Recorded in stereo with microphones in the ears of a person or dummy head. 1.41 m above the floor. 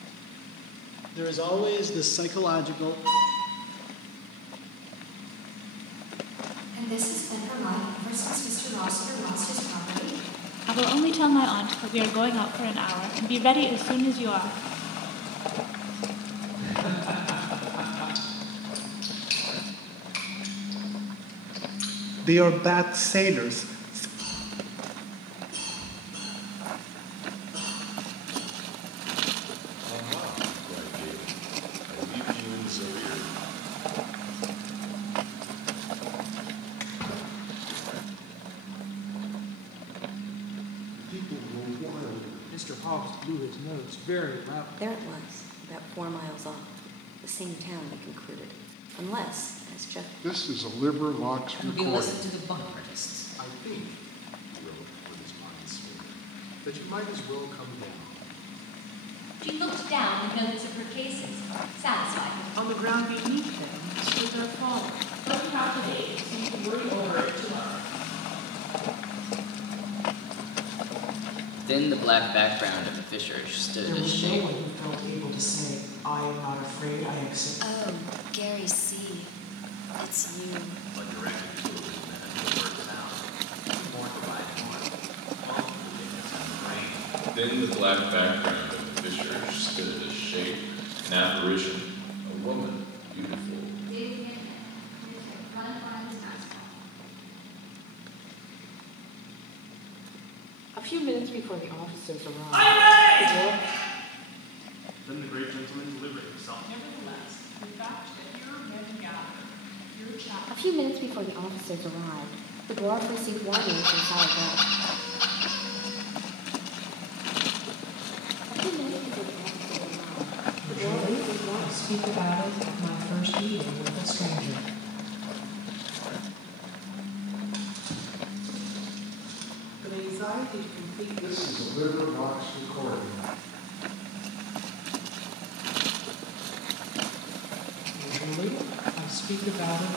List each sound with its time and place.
1.1 s a man speaking: 30° left (ahead or behind), 1.5 m; by 3.0 s 35° left (ahead or behind), 0.6 m
3.0 s a violin: 20° right (ahead or behind), 1.6 m
6.7 s a woman speaking: 55° right (ahead or behind), 3 m
10.7 s a woman speaking: 40° left (ahead or behind), 0.7 m
16.6 s laughter: 15° left (ahead or behind), 2 m
18.1 s a splash: 80° left, 2.0 m
22.2 s a man speaking: 10° right (ahead or behind), 0.6 m
24.2 s a cough: 25° right (ahead or behind), 4.5 m
29.8 s a man speaking: 40° right (ahead or behind), 0.8 m
36.8 s a splash: 20° left (ahead or behind), 1.1 m
41.0 s a man speaking: 10° right (ahead or behind), 4 m
42.5 s a woman speaking: 60° left (ahead or behind), 0.6 m
44.7 s a woman speaking: 5° right (ahead or behind), 0.9 m
50.2 s a man speaking: 5° right (ahead or behind), 0.7 m
51.6 s a man speaking: 60° left (ahead or behind), 1.7 m
53.4 s a man speaking: 70° left (ahead or behind), 1.4 m
59.4 s a woman speaking: 35° left (ahead or behind), 2.0 m
62.6 s a woman speaking: 75° right (ahead or behind), 1.1 m
65.2 s a woman speaking: 35° left (ahead or behind), 3 m
71.6 s a man speaking: 85° left, 0.9 m
73.8 s a woman speaking: 15° left (ahead or behind), 4.5 m
77.6 s a woman speaking: 85° left, 0.7 m
81.0 s a man speaking: 75° left (ahead or behind), 2.5 m
87.3 s a man speaking: 55° right (ahead or behind), 2.5 m
93.9 s a woman speaking: 65° right (ahead or behind), 3 m
100.8 s a woman speaking: 5° left (ahead or behind), 1.2 m
102.5 s a shout: 75° right (ahead or behind), 4 m
105.1 s a man speaking: 10° left (ahead or behind), 2.5 m
106.7 s a woman speaking: 65° left (ahead or behind), 3 m
110.5 s a woman speaking: 30° right (ahead or behind), 0.9 m
113.5 s a squeak: 30° left (ahead or behind), 1.7 m
118.5 s a woman speaking: centre (ahead or behind), 1.2 m
120.6 s a woman speaking: 40° left (ahead or behind), 3 m
127.5 s a drawer: 60° right (ahead or behind), 1.0 m
129.8 s a woman speaking: 85° right, 2.5 m
131.2 s a man speaking: 45° left (ahead or behind), 4.5 m
138.0 s a woman speaking: 65° left (ahead or behind), 1.2 m